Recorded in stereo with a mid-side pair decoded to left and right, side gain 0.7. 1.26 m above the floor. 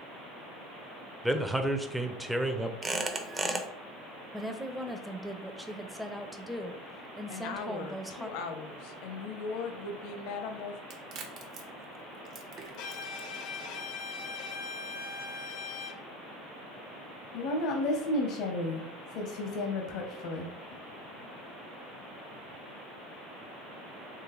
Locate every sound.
1.2 s a man speaking: 5° right, 0.5 m
2.8 s a squeak: 15° right, 0.6 m
4.3 s a woman speaking: straight ahead, 0.6 m
7.3 s a woman speaking: 70° left, 0.7 m
10.9 s a crack: 55° right, 0.9 m
12.8 s a violin: 65° left, 0.5 m
17.3 s a woman speaking: 65° left, 0.7 m